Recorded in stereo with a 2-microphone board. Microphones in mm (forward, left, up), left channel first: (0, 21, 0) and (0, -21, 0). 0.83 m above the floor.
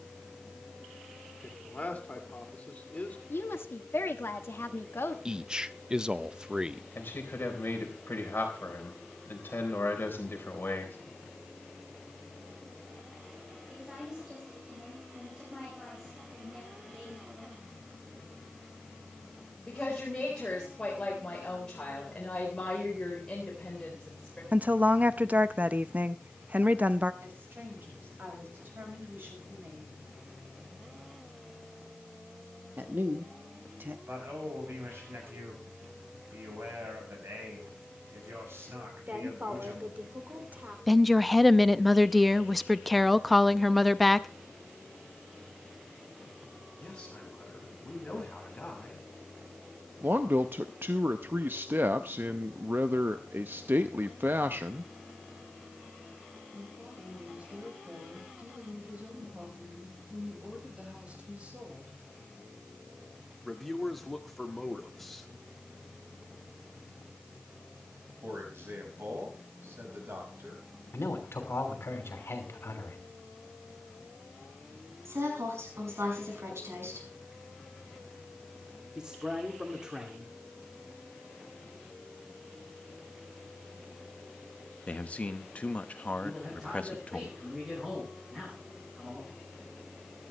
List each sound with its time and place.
1.4 s a man speaking: 35° left (ahead or behind), 2.5 m
3.3 s a woman speaking: 65° left (ahead or behind), 1.3 m
5.2 s a man speaking: 20° right (ahead or behind), 0.5 m
7.0 s a man speaking: 55° left (ahead or behind), 3.5 m
13.7 s a woman speaking: 20° right (ahead or behind), 4.5 m
19.7 s a woman speaking: 20° left (ahead or behind), 3.5 m
24.5 s a woman speaking: 40° right (ahead or behind), 0.6 m
27.2 s a woman speaking: 55° right (ahead or behind), 6 m
32.8 s a man speaking: 50° right (ahead or behind), 1.0 m
34.1 s a man speaking: 75° right (ahead or behind), 6.5 m
39.1 s a woman speaking: 40° right (ahead or behind), 2.5 m
40.9 s a woman speaking: centre (ahead or behind), 0.5 m
46.8 s a man speaking: 20° left (ahead or behind), 5.5 m
50.0 s a man speaking: 55° right (ahead or behind), 0.6 m
56.5 s a woman speaking: 30° right (ahead or behind), 5 m
63.4 s a man speaking: centre (ahead or behind), 1.6 m
68.2 s a man speaking: 65° right (ahead or behind), 5 m
70.9 s a man speaking: 75° left (ahead or behind), 3 m
75.0 s a woman speaking: 85° right, 6 m
79.0 s a man speaking: 15° right (ahead or behind), 2 m
84.9 s a man speaking: 30° left (ahead or behind), 1.0 m
86.2 s a man speaking: 10° right (ahead or behind), 9 m